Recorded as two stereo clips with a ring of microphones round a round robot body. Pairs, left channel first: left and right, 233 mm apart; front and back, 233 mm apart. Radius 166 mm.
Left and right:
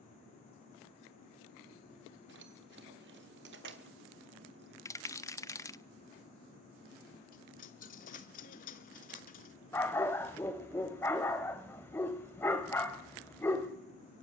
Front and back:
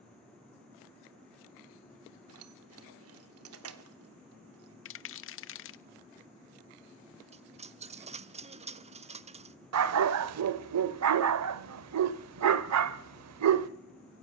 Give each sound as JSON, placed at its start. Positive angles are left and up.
{"t": 2.3, "sound": "keys jangling", "azimuth_deg": -145, "distance_m": 0.9}
{"t": 4.8, "sound": "a rattle", "azimuth_deg": 15, "distance_m": 0.7}
{"t": 7.3, "sound": "a dropped coin", "azimuth_deg": 130, "distance_m": 0.6}
{"t": 9.7, "sound": "a dog barking", "azimuth_deg": 175, "distance_m": 0.9}